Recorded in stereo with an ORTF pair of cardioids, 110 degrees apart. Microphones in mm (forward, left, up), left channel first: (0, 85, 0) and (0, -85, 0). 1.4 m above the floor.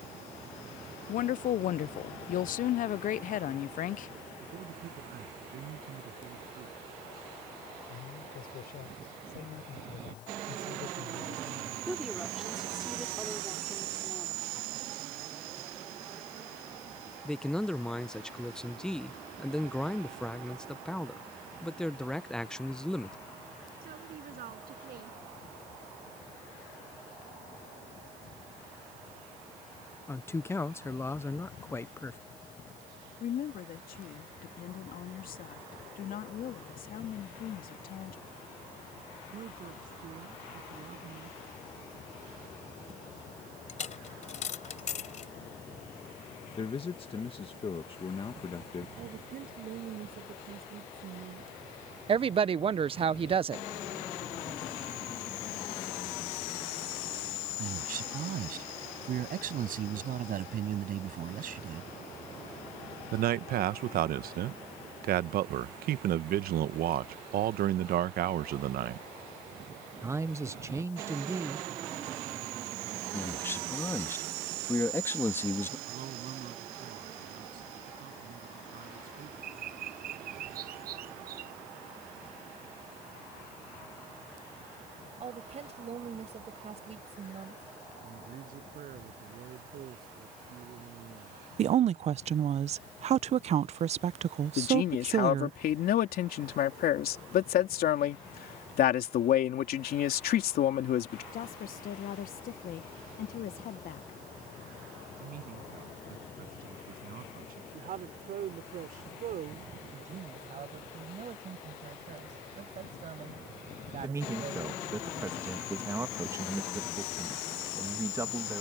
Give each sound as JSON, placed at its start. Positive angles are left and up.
{"t": 1.1, "sound": "a woman speaking", "azimuth_deg": 55}
{"t": 4.4, "sound": "a man speaking", "azimuth_deg": -65}
{"t": 7.9, "sound": "a man speaking", "azimuth_deg": 70}
{"t": 11.9, "sound": "a woman speaking", "azimuth_deg": -5}
{"t": 17.2, "sound": "a man speaking", "azimuth_deg": 5}
{"t": 23.8, "sound": "a woman speaking", "azimuth_deg": -65}
{"t": 30.1, "sound": "a man speaking", "azimuth_deg": 15}
{"t": 33.2, "sound": "a woman speaking", "azimuth_deg": 60}
{"t": 39.3, "sound": "a woman speaking", "azimuth_deg": -55}
{"t": 43.7, "sound": "a dropped coin", "azimuth_deg": 50}
{"t": 46.6, "sound": "a man speaking", "azimuth_deg": 35}
{"t": 49.0, "sound": "a woman speaking", "azimuth_deg": -60}
{"t": 52.1, "sound": "a woman speaking", "azimuth_deg": -35}
{"t": 57.6, "sound": "a man speaking", "azimuth_deg": -60}
{"t": 63.1, "sound": "a man speaking", "azimuth_deg": -65}
{"t": 70.0, "sound": "a man speaking", "azimuth_deg": -20}
{"t": 73.1, "sound": "a man speaking", "azimuth_deg": 15}
{"t": 75.9, "sound": "a man speaking", "azimuth_deg": -55}
{"t": 79.4, "sound": "a bird", "azimuth_deg": -65}
{"t": 85.2, "sound": "a woman speaking", "azimuth_deg": -40}
{"t": 88.0, "sound": "a man speaking", "azimuth_deg": -60}
{"t": 91.6, "sound": "a woman speaking", "azimuth_deg": -40}
{"t": 94.6, "sound": "a man speaking", "azimuth_deg": 65}
{"t": 101.3, "sound": "a woman speaking", "azimuth_deg": 60}
{"t": 105.2, "sound": "a man speaking", "azimuth_deg": -60}
{"t": 107.7, "sound": "a woman speaking", "azimuth_deg": -60}
{"t": 109.9, "sound": "a man speaking", "azimuth_deg": -45}
{"t": 114.0, "sound": "a man speaking", "azimuth_deg": -20}